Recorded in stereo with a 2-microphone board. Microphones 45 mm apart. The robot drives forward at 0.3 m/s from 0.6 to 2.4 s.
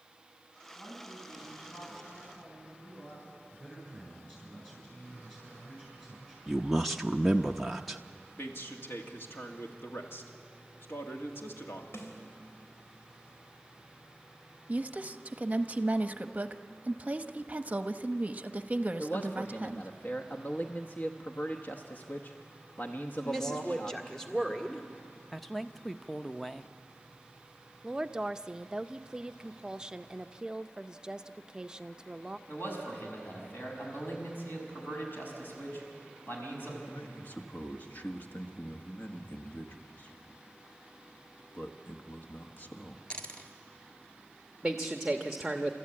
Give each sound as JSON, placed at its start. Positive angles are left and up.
{"t": 0.8, "sound": "a woman speaking", "side_deg": 60, "distance_m": 7.5}
{"t": 3.5, "sound": "a man speaking", "side_deg": 15, "distance_m": 7.0}
{"t": 6.5, "sound": "a man speaking", "side_deg": 0, "distance_m": 0.5}
{"t": 8.4, "sound": "a man speaking", "side_deg": 55, "distance_m": 2.0}
{"t": 11.9, "sound": "a snare drum", "side_deg": 80, "distance_m": 3.5}
{"t": 14.7, "sound": "a woman speaking", "side_deg": -30, "distance_m": 0.9}
{"t": 19.0, "sound": "a man speaking", "side_deg": 45, "distance_m": 0.9}
{"t": 23.2, "sound": "a woman speaking", "side_deg": 10, "distance_m": 1.7}
{"t": 25.3, "sound": "a woman speaking", "side_deg": 0, "distance_m": 0.6}
{"t": 27.8, "sound": "a woman speaking", "side_deg": -15, "distance_m": 0.6}
{"t": 32.5, "sound": "a man speaking", "side_deg": 50, "distance_m": 5.5}
{"t": 36.9, "sound": "a man speaking", "side_deg": 45, "distance_m": 1.5}
{"t": 43.1, "sound": "a dropped coin", "side_deg": 25, "distance_m": 1.4}
{"t": 44.6, "sound": "a man speaking", "side_deg": -10, "distance_m": 0.9}